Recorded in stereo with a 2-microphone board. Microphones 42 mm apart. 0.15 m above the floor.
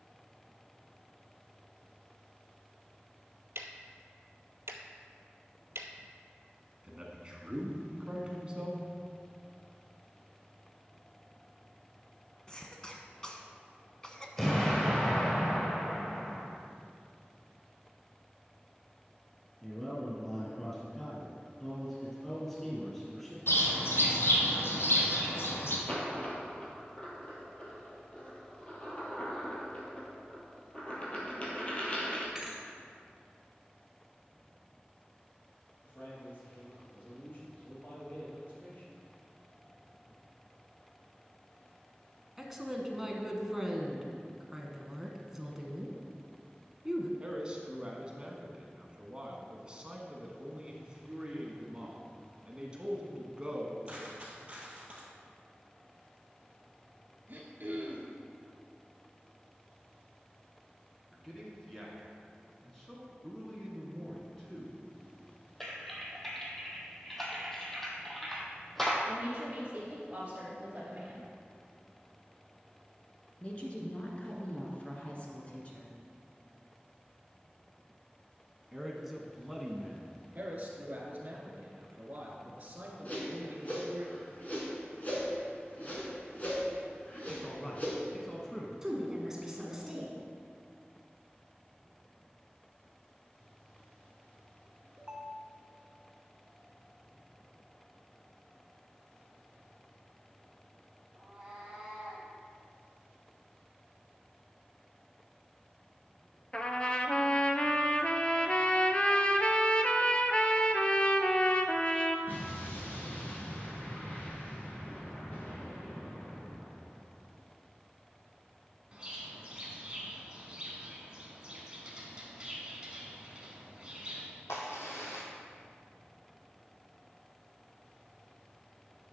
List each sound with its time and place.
3.5 s ticking: 80° right, 0.7 m
6.8 s a man speaking: 25° right (ahead or behind), 1.4 m
12.5 s a cough: 20° left (ahead or behind), 1.0 m
14.4 s an explosion: 15° left (ahead or behind), 2.5 m
19.6 s a man speaking: 15° left (ahead or behind), 3 m
23.5 s a bird: 70° left (ahead or behind), 1.4 m
25.9 s a dropped coin: 30° left (ahead or behind), 2.0 m
32.4 s a thud: 5° right (ahead or behind), 1.5 m
35.8 s a man speaking: 50° left (ahead or behind), 3.5 m
42.4 s a woman speaking: 10° right (ahead or behind), 1.1 m
47.2 s a man speaking: 25° right (ahead or behind), 1.2 m
53.9 s a dropped coin: 30° right (ahead or behind), 2.0 m
57.3 s throat clearing: 45° right (ahead or behind), 1.8 m
61.1 s a man speaking: 10° left (ahead or behind), 2 m
65.6 s typing on a keyboard: 10° left (ahead or behind), 1.6 m
69.1 s a woman speaking: 25° right (ahead or behind), 3 m
73.4 s a woman speaking: 30° left (ahead or behind), 1.6 m
78.7 s a man speaking: centre (ahead or behind), 1.0 m
80.3 s a man speaking: 40° right (ahead or behind), 1.8 m
83.0 s a whoosh: 40° left (ahead or behind), 2 m
87.3 s a man speaking: 10° left (ahead or behind), 1.1 m
88.8 s a woman speaking: 15° right (ahead or behind), 1.6 m
95.0 s a ringtone: 25° right (ahead or behind), 0.9 m
101.1 s a cat meowing: 10° right (ahead or behind), 3 m
106.5 s a trumpet: 25° left (ahead or behind), 0.6 m
112.3 s an explosion: 45° left (ahead or behind), 2 m
118.9 s a bird: 20° right (ahead or behind), 1.7 m
124.5 s a crack: 80° left, 1.5 m